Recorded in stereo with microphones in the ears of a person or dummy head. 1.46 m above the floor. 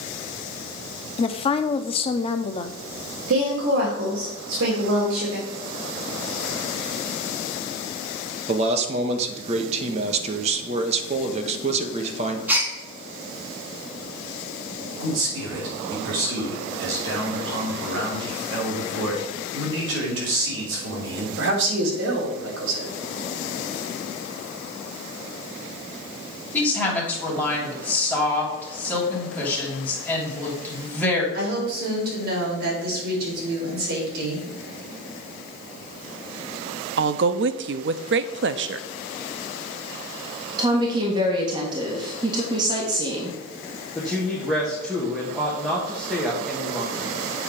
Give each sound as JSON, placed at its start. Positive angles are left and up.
{"t": 1.2, "sound": "a woman speaking", "side_deg": 30, "distance_m": 0.5}
{"t": 3.3, "sound": "a woman speaking", "side_deg": -75, "distance_m": 2.5}
{"t": 8.5, "sound": "a man speaking", "side_deg": -40, "distance_m": 1.1}
{"t": 12.5, "sound": "a gasp", "side_deg": -10, "distance_m": 1.5}
{"t": 15.0, "sound": "a man speaking", "side_deg": -70, "distance_m": 4.5}
{"t": 21.4, "sound": "a man speaking", "side_deg": -70, "distance_m": 3.0}
{"t": 26.5, "sound": "a woman speaking", "side_deg": 10, "distance_m": 3.0}
{"t": 31.3, "sound": "a woman speaking", "side_deg": -55, "distance_m": 4.5}
{"t": 37.0, "sound": "a woman speaking", "side_deg": -60, "distance_m": 0.6}
{"t": 40.6, "sound": "a woman speaking", "side_deg": -30, "distance_m": 1.8}
{"t": 44.0, "sound": "a woman speaking", "side_deg": 0, "distance_m": 2.0}